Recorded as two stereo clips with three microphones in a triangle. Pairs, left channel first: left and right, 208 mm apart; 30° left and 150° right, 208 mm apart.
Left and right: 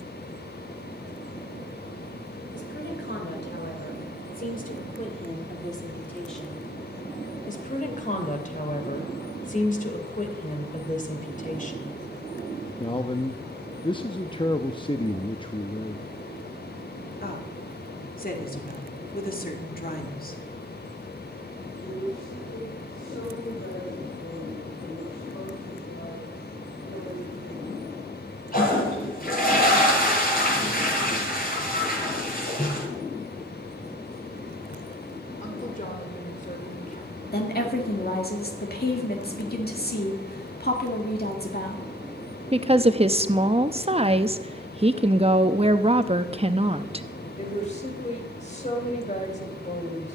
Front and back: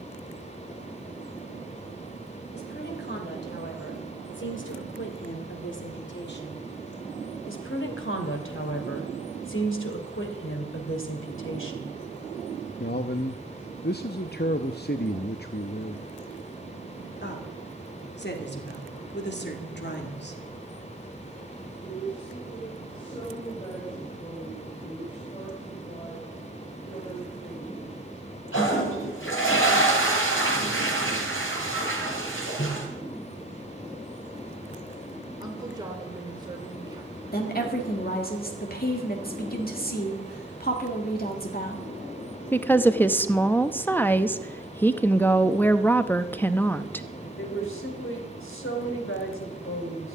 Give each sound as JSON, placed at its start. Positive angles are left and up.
{"t": 2.5, "sound": "a woman speaking", "azimuth_deg": 65, "distance_m": 3.0}
{"t": 7.5, "sound": "a woman speaking", "azimuth_deg": 40, "distance_m": 2.5}
{"t": 12.8, "sound": "a man speaking", "azimuth_deg": 35, "distance_m": 0.6}
{"t": 17.2, "sound": "a woman speaking", "azimuth_deg": 55, "distance_m": 2.0}
{"t": 21.8, "sound": "a woman speaking", "azimuth_deg": 95, "distance_m": 4.0}
{"t": 28.5, "sound": "a toilet flushing", "azimuth_deg": 45, "distance_m": 4.5}
{"t": 35.4, "sound": "a woman speaking", "azimuth_deg": 140, "distance_m": 3.5}
{"t": 37.3, "sound": "a woman speaking", "azimuth_deg": 65, "distance_m": 1.9}
{"t": 42.5, "sound": "a woman speaking", "azimuth_deg": -45, "distance_m": 0.7}
{"t": 47.4, "sound": "a woman speaking", "azimuth_deg": 35, "distance_m": 3.5}